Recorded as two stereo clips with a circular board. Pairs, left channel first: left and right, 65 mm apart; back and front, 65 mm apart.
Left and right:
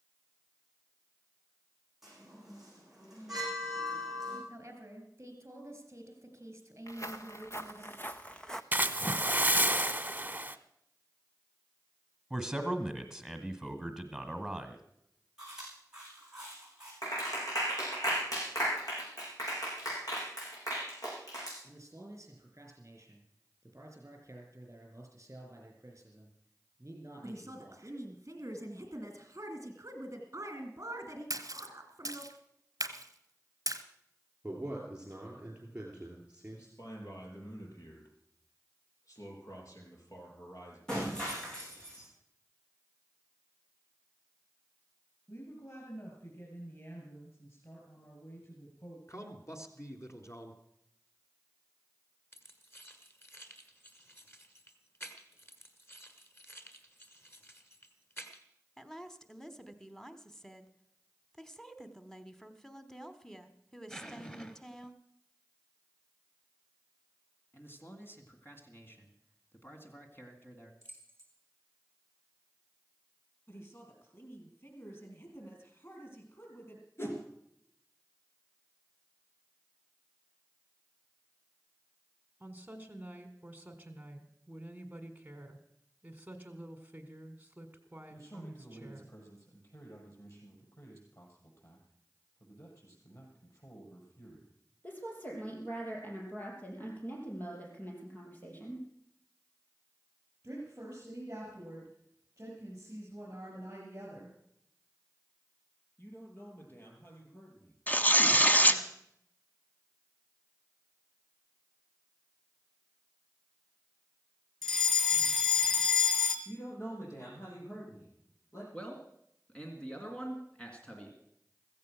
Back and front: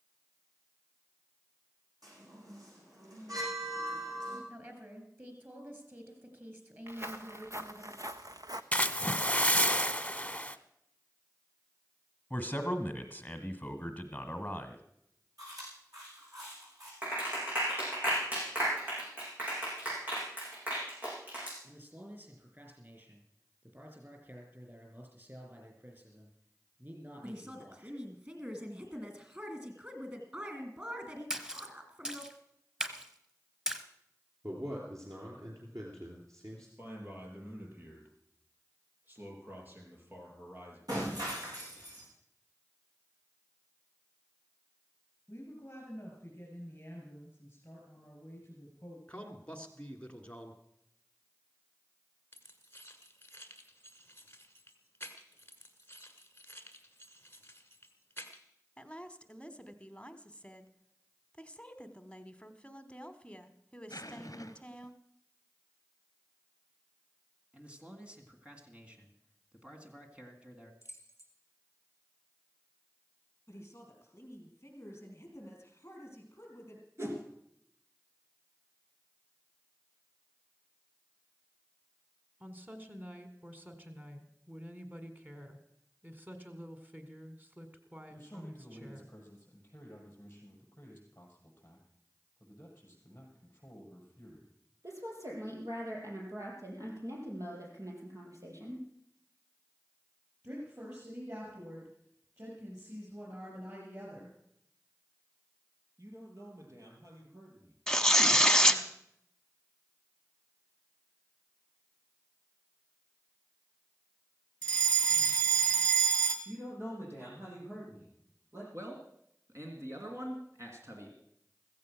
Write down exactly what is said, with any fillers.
However, they told the state of the case to anyone who would listen. For several minutes, Andy Foger did not arrive. In the slowness and procrastination, the parts of our character that are most assailed by their criticism need not be. He saw the clinging fingers and hit them as hard as he could with an iron bar that he caught up from the... But what is non-intervention seems... By and by, the moon appeared, slow crossing the far horizon. We were glad enough to get in the ambulance and start on our way to the Pope. Come, busk thee, Little John. At last, Elizabeth Eliza said, "They say that the lady from Philadelphia, who is staying in town..." And the slowness and procrastination, the parts of our character that are... But he saw the clinging fingers and hit them as hard as he could with it. On such a night or such a night, would anybody care if such a little figure slipped quietly from its chair? His presence and carried out his mission with the greatest possible tact, for the Duchess could not control her fury. This was certainly rather an abrupt and unconnected mode of commencing conversation. Drink first and eat afterward. Judkins seized one arm and I the other. You don't know, madame, how you hurt me. You don't know, madame, how you hurt me. Let... Well, and the other one? Asked Tubby.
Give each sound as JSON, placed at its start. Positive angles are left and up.
{"t": 2.0, "sound": "a chime", "azimuth_deg": -5, "distance_m": 9.5}
{"t": 4.5, "sound": "a woman speaking", "azimuth_deg": -45, "distance_m": 3.5}
{"t": 6.9, "sound": "footsteps", "azimuth_deg": 55, "distance_m": 1.6}
{"t": 8.7, "sound": "a splash", "azimuth_deg": -125, "distance_m": 0.7}
{"t": 12.3, "sound": "a man speaking", "azimuth_deg": 180, "distance_m": 1.5}
{"t": 15.4, "sound": "chewing", "azimuth_deg": -10, "distance_m": 7.5}
{"t": 17.0, "sound": "a clap", "azimuth_deg": 65, "distance_m": 8.0}
{"t": 21.6, "sound": "a man speaking", "azimuth_deg": -50, "distance_m": 4.5}
{"t": 27.2, "sound": "a woman speaking", "azimuth_deg": -55, "distance_m": 2.5}
{"t": 31.3, "sound": "a splash", "azimuth_deg": -75, "distance_m": 1.1}
{"t": 34.4, "sound": "a man speaking", "azimuth_deg": -20, "distance_m": 3.0}
{"t": 36.8, "sound": "a man speaking", "azimuth_deg": 60, "distance_m": 5.0}
{"t": 40.9, "sound": "breaking glass", "azimuth_deg": 10, "distance_m": 7.0}
{"t": 45.3, "sound": "a woman speaking", "azimuth_deg": 130, "distance_m": 3.5}
{"t": 49.1, "sound": "a man speaking", "azimuth_deg": 115, "distance_m": 1.9}
{"t": 52.3, "sound": "keys jangling", "azimuth_deg": 135, "distance_m": 1.6}
{"t": 58.8, "sound": "a woman speaking", "azimuth_deg": 155, "distance_m": 1.0}
{"t": 63.9, "sound": "a zipper", "azimuth_deg": 165, "distance_m": 1.0}
{"t": 67.5, "sound": "a man speaking", "azimuth_deg": 60, "distance_m": 2.0}
{"t": 70.8, "sound": "keys jangling", "azimuth_deg": 130, "distance_m": 2.5}
{"t": 73.5, "sound": "a woman speaking", "azimuth_deg": 135, "distance_m": 4.0}
{"t": 77.0, "sound": "a whoosh", "azimuth_deg": 45, "distance_m": 3.0}
{"t": 82.4, "sound": "a woman speaking", "azimuth_deg": -40, "distance_m": 1.7}
{"t": 88.1, "sound": "a man speaking", "azimuth_deg": 120, "distance_m": 6.0}
{"t": 94.8, "sound": "a woman speaking", "azimuth_deg": 30, "distance_m": 4.5}
{"t": 100.4, "sound": "a woman speaking", "azimuth_deg": -40, "distance_m": 5.0}
{"t": 106.0, "sound": "a man speaking", "azimuth_deg": 35, "distance_m": 4.5}
{"t": 107.9, "sound": "tearing paper", "azimuth_deg": 115, "distance_m": 0.8}
{"t": 114.6, "sound": "a fire alarm", "azimuth_deg": 160, "distance_m": 2.0}
{"t": 116.5, "sound": "a man speaking", "azimuth_deg": 50, "distance_m": 9.0}
{"t": 118.7, "sound": "a man speaking", "azimuth_deg": 20, "distance_m": 2.5}